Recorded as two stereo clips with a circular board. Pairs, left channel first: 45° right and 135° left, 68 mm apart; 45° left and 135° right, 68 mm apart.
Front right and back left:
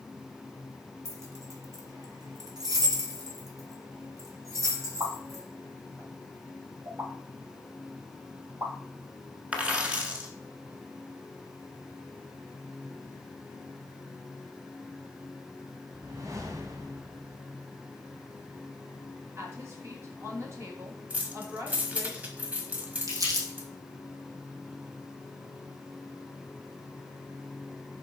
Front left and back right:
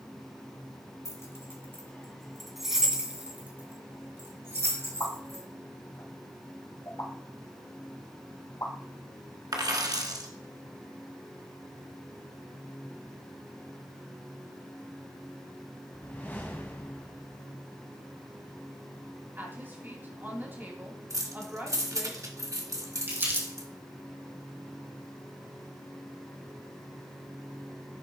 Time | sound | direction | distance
1.1 | keys jangling | 90° left | 2 m
5.0 | a pop | 85° left | 3.5 m
9.5 | a dropped coin | 155° right | 1.4 m
15.9 | a whoosh | 105° left | 1.4 m
19.4 | a woman speaking | 170° left | 2.5 m
21.1 | keys jangling | 160° right | 1.4 m
23.1 | crumpling | 170° left | 3 m